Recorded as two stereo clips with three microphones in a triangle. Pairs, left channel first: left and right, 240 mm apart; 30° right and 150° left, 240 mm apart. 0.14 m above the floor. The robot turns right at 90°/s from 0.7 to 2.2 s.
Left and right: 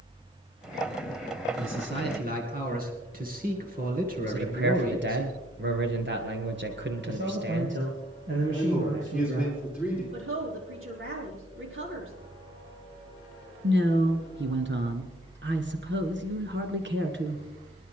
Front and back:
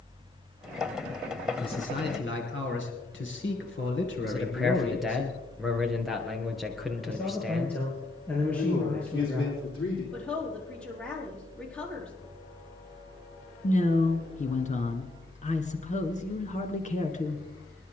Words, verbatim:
A society like ours, to seek for literary Was it a prayer for the dead, murmured in that language I couldn't understand? And the machine he has been for three days. But ho, the creature rallies, recovers. No, he went on. I suppose you hardly care to.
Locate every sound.
1.6 s a man speaking: 100° right, 2.5 m; by 5.2 s 45° right, 2.5 m
4.2 s a man speaking: 120° right, 2.5 m
7.1 s a man speaking: 115° right, 3.5 m
8.5 s a man speaking: 5° right, 6.5 m
10.1 s a woman speaking: 115° right, 5 m
13.6 s a man speaking: 80° right, 1.6 m